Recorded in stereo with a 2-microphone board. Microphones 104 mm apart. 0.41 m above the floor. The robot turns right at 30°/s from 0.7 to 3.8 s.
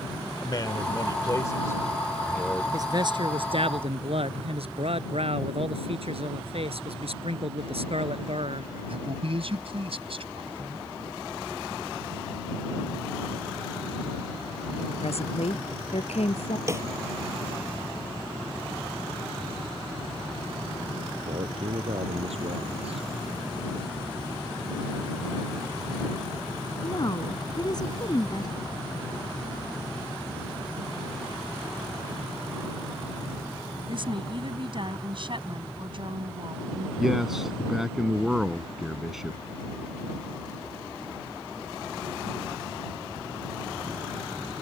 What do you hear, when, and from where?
0.4 s a man speaking: 115° left; by 2.6 s 170° left
2.7 s a man speaking: 145° right; by 8.7 s 110° right
8.9 s a man speaking: 65° right (ahead or behind)
15.0 s a woman speaking: 80° left
16.7 s a snare drum: 25° right (ahead or behind)
21.2 s a man speaking: 70° right (ahead or behind)
26.8 s a woman speaking: 45° left (ahead or behind)
33.9 s a woman speaking: 55° right (ahead or behind)
37.0 s a man speaking: 5° right (ahead or behind)